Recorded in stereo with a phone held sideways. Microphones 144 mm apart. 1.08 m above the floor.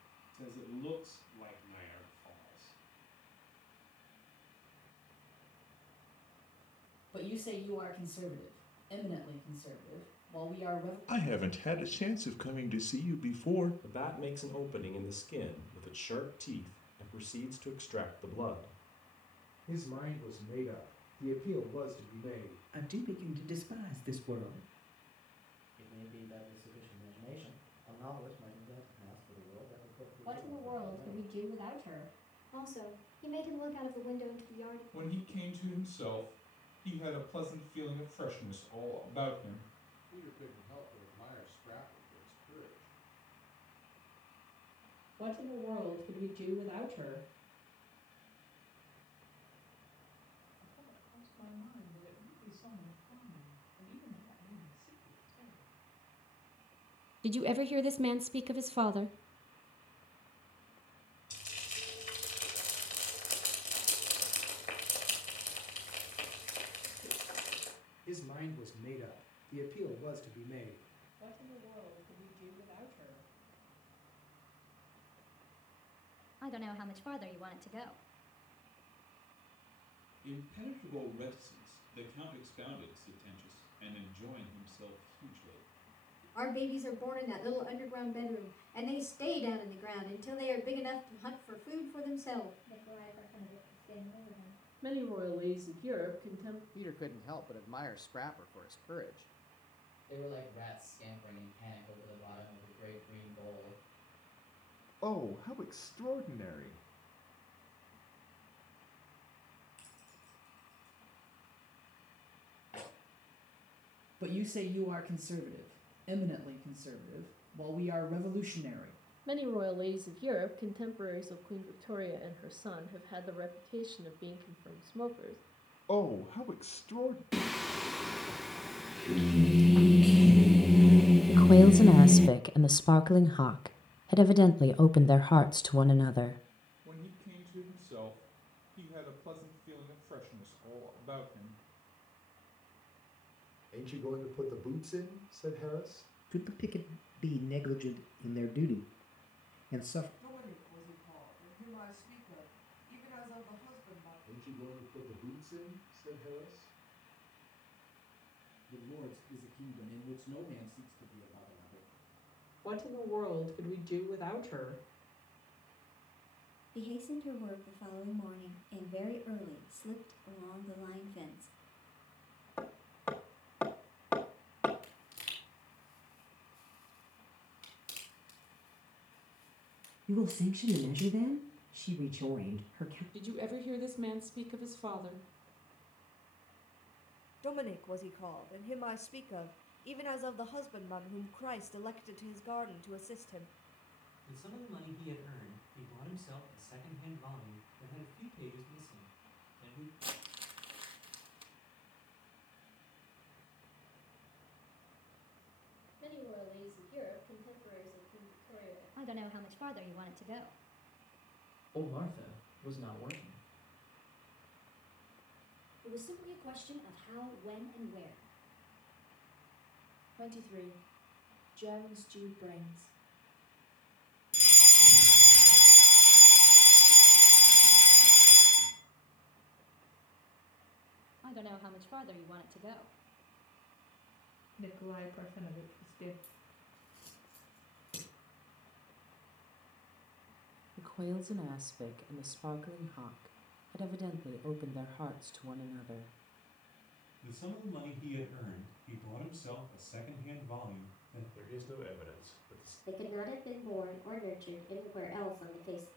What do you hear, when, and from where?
0.3 s a man speaking: 85° left, 6.5 m
7.1 s a man speaking: 40° left (ahead or behind), 5.5 m
11.1 s a man speaking: 60° left (ahead or behind), 1.2 m
13.8 s a man speaking: 55° left (ahead or behind), 1.8 m
19.7 s a man speaking: 40° left (ahead or behind), 4 m
22.7 s a man speaking: 75° right (ahead or behind), 2 m
25.8 s a man speaking: 10° right (ahead or behind), 5.5 m
30.2 s a woman speaking: 45° right (ahead or behind), 6 m
32.5 s a woman speaking: 65° left (ahead or behind), 3.5 m
34.9 s a man speaking: 55° left (ahead or behind), 6.5 m
40.1 s a man speaking: 50° left (ahead or behind), 8 m
45.2 s a woman speaking: 45° right (ahead or behind), 4 m
50.6 s a woman speaking: 65° left (ahead or behind), 8.5 m
57.2 s a woman speaking: 45° right (ahead or behind), 0.7 m
61.3 s frying: 65° left (ahead or behind), 2.5 m
68.1 s a man speaking: 75° left (ahead or behind), 2.5 m
71.2 s a woman speaking: 60° right (ahead or behind), 5.5 m
76.4 s a woman speaking: centre (ahead or behind), 1.4 m
80.2 s a man speaking: 65° right (ahead or behind), 5.5 m
86.3 s a woman speaking: 20° left (ahead or behind), 3 m
92.7 s a woman speaking: 85° left, 2.5 m
94.8 s a woman speaking: 35° right (ahead or behind), 2 m
96.8 s a man speaking: 30° left (ahead or behind), 0.8 m
100.1 s a man speaking: 70° left (ahead or behind), 4.5 m
105.0 s a man speaking: 25° left (ahead or behind), 1.0 m
109.8 s keys jangling: 60° left (ahead or behind), 5 m
114.2 s a man speaking: 65° right (ahead or behind), 1.3 m
119.3 s a woman speaking: 30° right (ahead or behind), 1.0 m
125.9 s a man speaking: 45° left (ahead or behind), 1.1 m
127.3 s singing: centre (ahead or behind), 0.6 m
131.3 s a woman speaking: 30° left (ahead or behind), 0.6 m
136.8 s a man speaking: 55° right (ahead or behind), 1.3 m
143.7 s a man speaking: centre (ahead or behind), 3.5 m
146.3 s a man speaking: 65° left (ahead or behind), 0.8 m
150.2 s a woman speaking: 50° left (ahead or behind), 8.5 m
154.2 s a man speaking: 25° right (ahead or behind), 6.5 m
158.7 s a man speaking: 65° left (ahead or behind), 7 m
162.6 s a woman speaking: 30° left (ahead or behind), 3 m
166.8 s a woman speaking: 40° left (ahead or behind), 1.8 m
172.6 s hammering: 15° left (ahead or behind), 1.8 m
174.8 s a pop: 80° left, 3.5 m
180.1 s a woman speaking: 70° right (ahead or behind), 1.1 m
183.1 s a woman speaking: 40° right (ahead or behind), 1.8 m
187.4 s a woman speaking: 50° left (ahead or behind), 0.9 m
194.3 s a man speaking: 30° left (ahead or behind), 4 m
200.0 s crumpling: 40° right (ahead or behind), 1.1 m
206.0 s a woman speaking: 75° left (ahead or behind), 5 m
209.0 s a woman speaking: 55° right (ahead or behind), 1.3 m
211.7 s a man speaking: 35° left (ahead or behind), 4 m
213.1 s a finger snap: 70° left (ahead or behind), 2 m
215.8 s a woman speaking: 65° right (ahead or behind), 3 m
220.2 s a woman speaking: 80° right, 3 m
224.3 s a fire alarm: 55° left (ahead or behind), 2.0 m
231.2 s a woman speaking: 35° right (ahead or behind), 1.3 m
234.6 s a woman speaking: 55° left (ahead or behind), 1.4 m
236.2 s scissors: 45° left (ahead or behind), 6.5 m
240.8 s a woman speaking: 30° right (ahead or behind), 1.3 m
247.2 s a man speaking: 80° left, 6 m
251.3 s a man speaking: 10° left (ahead or behind), 4 m
252.9 s a woman speaking: 45° left (ahead or behind), 2.5 m